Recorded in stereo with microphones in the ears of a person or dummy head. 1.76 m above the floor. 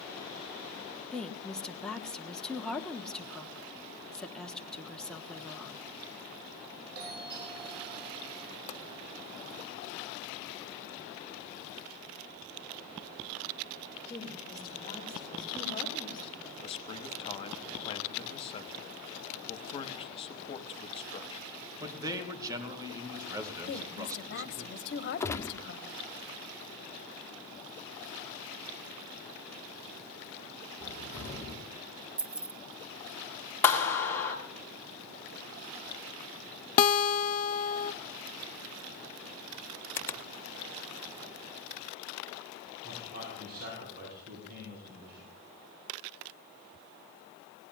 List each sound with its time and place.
1.1 s a woman speaking: 5° left (ahead or behind), 1.3 m
7.0 s a doorbell: 55° right (ahead or behind), 7 m
8.7 s a pop: 40° left (ahead or behind), 1.6 m
14.1 s a woman speaking: 30° left (ahead or behind), 3 m
16.6 s a man speaking: 20° left (ahead or behind), 1.0 m
21.8 s a man speaking: 20° right (ahead or behind), 2.5 m
23.7 s a woman speaking: 60° left (ahead or behind), 1.4 m
25.2 s a gunshot: 10° left (ahead or behind), 0.6 m
30.8 s a cupboard door: 15° left (ahead or behind), 7 m
32.2 s keys jangling: 5° right (ahead or behind), 1.6 m
33.6 s a clap: 15° left (ahead or behind), 3.5 m
36.8 s a guitar: 40° left (ahead or behind), 0.6 m
40.0 s a finger snap: 10° left (ahead or behind), 0.5 m
42.8 s a man speaking: 50° right (ahead or behind), 5 m